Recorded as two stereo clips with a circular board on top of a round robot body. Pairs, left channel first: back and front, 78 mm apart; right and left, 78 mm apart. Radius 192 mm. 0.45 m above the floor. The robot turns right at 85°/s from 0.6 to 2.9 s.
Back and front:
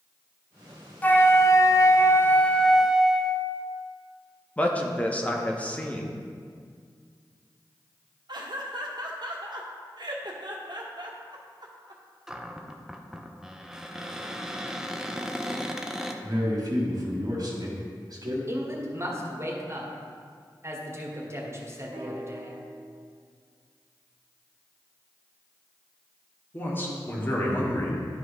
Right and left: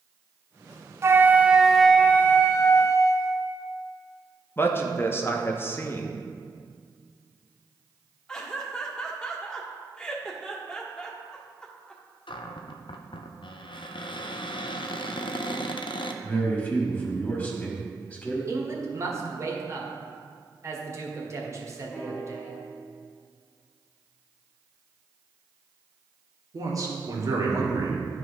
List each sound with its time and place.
1.0 s a flute: 120° left, 0.7 m; by 3.5 s 80° right, 0.7 m
4.6 s a woman speaking: 120° right, 1.2 m
8.3 s laughter: 10° right, 1.6 m
12.3 s a cupboard door: 85° right, 0.5 m
16.2 s a man speaking: 15° right, 2 m
18.5 s a man speaking: 50° left, 1.8 m
21.9 s a piano: 15° right, 1.7 m
26.5 s a man speaking: 120° left, 2.0 m